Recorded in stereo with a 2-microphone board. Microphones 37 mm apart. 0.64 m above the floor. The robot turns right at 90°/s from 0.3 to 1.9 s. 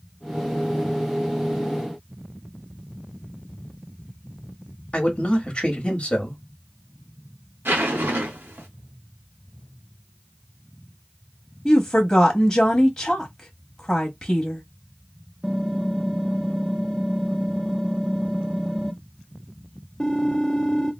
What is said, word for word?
I would not have treated him so. "You've forgotten Johnny Chuck," cried Peter.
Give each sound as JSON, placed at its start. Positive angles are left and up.
{"t": 4.9, "sound": "a man speaking", "side_deg": 30, "distance_m": 1.2}
{"t": 7.7, "sound": "a zipper", "side_deg": -75, "distance_m": 0.9}
{"t": 11.7, "sound": "a woman speaking", "side_deg": 15, "distance_m": 0.7}
{"t": 15.4, "sound": "typing on a keyboard", "side_deg": 10, "distance_m": 1.2}